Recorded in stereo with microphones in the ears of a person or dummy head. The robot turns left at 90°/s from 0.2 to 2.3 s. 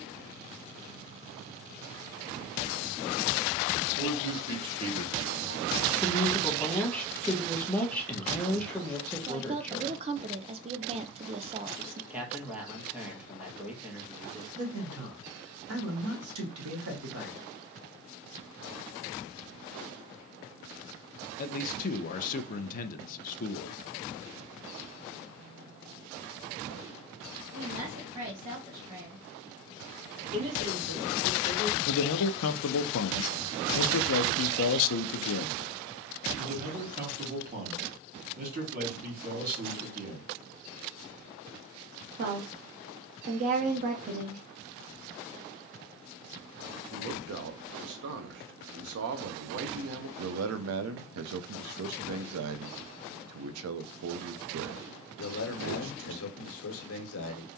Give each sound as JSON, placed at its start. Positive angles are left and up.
{"t": 4.0, "sound": "a man speaking", "side_deg": -25, "distance_m": 1.3}
{"t": 6.0, "sound": "a woman speaking", "side_deg": 10, "distance_m": 1.2}
{"t": 9.3, "sound": "a woman speaking", "side_deg": -30, "distance_m": 0.6}
{"t": 12.1, "sound": "a man speaking", "side_deg": 0, "distance_m": 1.7}
{"t": 14.6, "sound": "a man speaking", "side_deg": -75, "distance_m": 1.7}
{"t": 21.4, "sound": "a man speaking", "side_deg": 55, "distance_m": 0.5}
{"t": 27.5, "sound": "a woman speaking", "side_deg": -50, "distance_m": 1.5}
{"t": 30.3, "sound": "a man speaking", "side_deg": -60, "distance_m": 2.0}
{"t": 31.9, "sound": "a man speaking", "side_deg": 80, "distance_m": 0.6}
{"t": 36.4, "sound": "a man speaking", "side_deg": -45, "distance_m": 2.5}
{"t": 42.2, "sound": "a woman speaking", "side_deg": -50, "distance_m": 0.6}
{"t": 46.9, "sound": "a man speaking", "side_deg": -65, "distance_m": 0.7}
{"t": 50.2, "sound": "a man speaking", "side_deg": -85, "distance_m": 0.5}
{"t": 55.2, "sound": "a man speaking", "side_deg": 80, "distance_m": 1.1}